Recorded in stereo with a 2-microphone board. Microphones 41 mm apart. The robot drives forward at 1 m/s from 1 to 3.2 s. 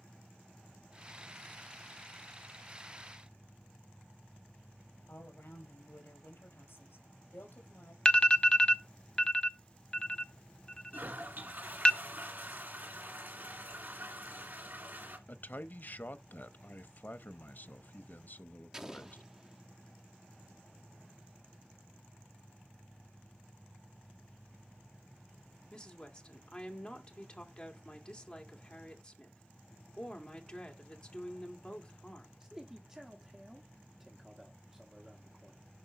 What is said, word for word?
All around them were their winter houses, built of mud. A tidy shot that, I flatter myself, he then soliloquized. Missus Weston, I am not to be talked out of my dislike of Harriet Smith, or my dread of its doing them both harm. Sneaky tattletale, Tim called out somewhere around the corner.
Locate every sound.
5.1 s a woman speaking: 70° left (ahead or behind), 3.5 m
8.1 s an alarm: 20° left (ahead or behind), 0.7 m
10.9 s a toilet flushing: 60° right (ahead or behind), 2.5 m
15.3 s a man speaking: 50° left (ahead or behind), 0.6 m
18.7 s an explosion: 15° right (ahead or behind), 0.5 m
25.7 s a woman speaking: 15° left (ahead or behind), 1.9 m
32.4 s a man speaking: 15° right (ahead or behind), 1.2 m